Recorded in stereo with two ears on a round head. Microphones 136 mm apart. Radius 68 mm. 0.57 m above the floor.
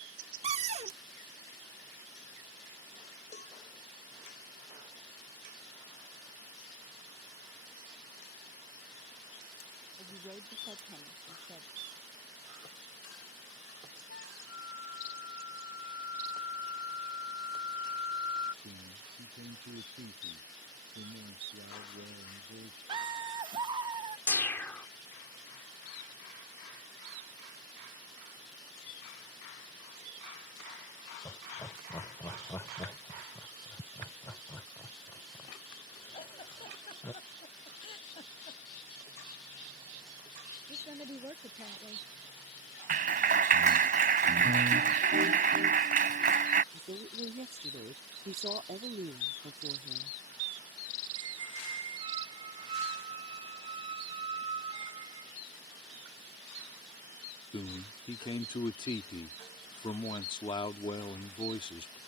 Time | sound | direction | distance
0.4 | a cupboard door | 45° right (ahead or behind) | ?
3.3 | a cowbell | 45° left (ahead or behind) | ?
10.0 | a woman speaking | 15° right (ahead or behind) | ?
14.1 | a flute | 75° left (ahead or behind) | ?
18.6 | a man speaking | 75° right (ahead or behind) | ?
22.9 | laughter | 30° right (ahead or behind) | ?
24.3 | a whoosh | 15° left (ahead or behind) | ?
31.2 | laughter | 20° left (ahead or behind) | ?
36.1 | a giggle | 40° left (ahead or behind) | ?
40.7 | a woman speaking | 20° right (ahead or behind) | ?
42.9 | a clap | 60° right (ahead or behind) | ?
46.7 | a woman speaking | 40° right (ahead or behind) | ?
51.2 | a squeak | 35° right (ahead or behind) | ?
57.5 | a man speaking | 30° left (ahead or behind) | ?